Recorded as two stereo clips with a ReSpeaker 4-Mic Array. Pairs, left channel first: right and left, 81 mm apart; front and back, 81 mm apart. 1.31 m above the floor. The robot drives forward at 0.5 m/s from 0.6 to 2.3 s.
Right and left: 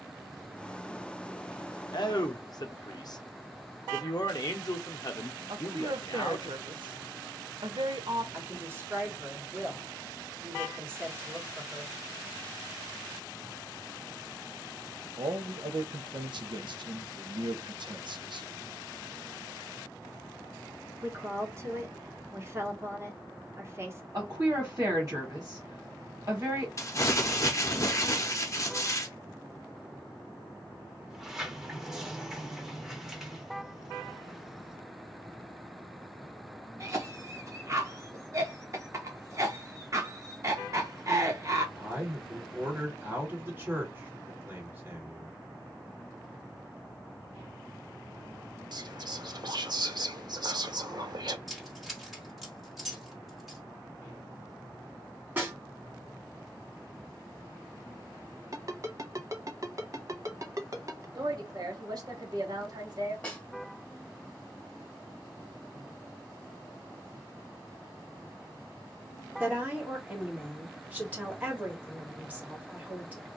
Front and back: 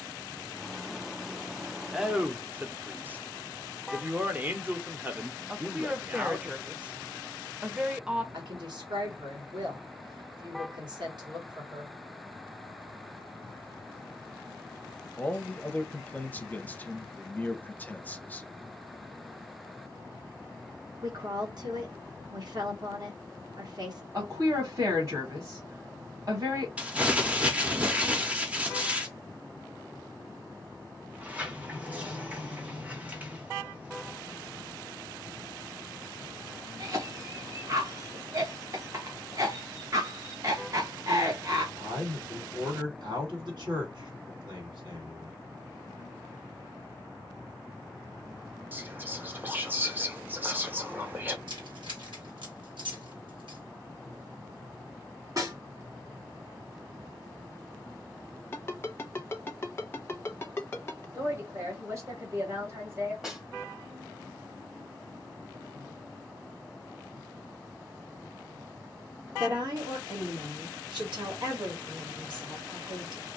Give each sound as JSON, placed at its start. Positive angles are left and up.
{"t": 1.9, "sound": "a man speaking", "azimuth_deg": -95, "distance_m": 0.6}
{"t": 5.5, "sound": "a woman speaking", "azimuth_deg": 105, "distance_m": 0.6}
{"t": 8.3, "sound": "a woman speaking", "azimuth_deg": 155, "distance_m": 1.3}
{"t": 15.2, "sound": "a man speaking", "azimuth_deg": 70, "distance_m": 0.5}
{"t": 21.0, "sound": "a woman speaking", "azimuth_deg": 145, "distance_m": 1.1}
{"t": 24.1, "sound": "a woman speaking", "azimuth_deg": 140, "distance_m": 1.3}
{"t": 26.8, "sound": "crumpling", "azimuth_deg": -115, "distance_m": 0.6}
{"t": 31.1, "sound": "a sliding door", "azimuth_deg": 170, "distance_m": 0.8}
{"t": 36.8, "sound": "a cough", "azimuth_deg": 135, "distance_m": 0.6}
{"t": 41.8, "sound": "a man speaking", "azimuth_deg": 155, "distance_m": 1.8}
{"t": 48.7, "sound": "whispering", "azimuth_deg": 115, "distance_m": 0.6}
{"t": 51.5, "sound": "keys jangling", "azimuth_deg": 180, "distance_m": 1.6}
{"t": 55.4, "sound": "a snare drum", "azimuth_deg": 150, "distance_m": 2.0}
{"t": 58.5, "sound": "a ringtone", "azimuth_deg": 55, "distance_m": 0.6}
{"t": 61.1, "sound": "a woman speaking", "azimuth_deg": 130, "distance_m": 1.1}
{"t": 63.2, "sound": "a snare drum", "azimuth_deg": -115, "distance_m": 1.1}
{"t": 69.4, "sound": "a woman speaking", "azimuth_deg": 160, "distance_m": 1.6}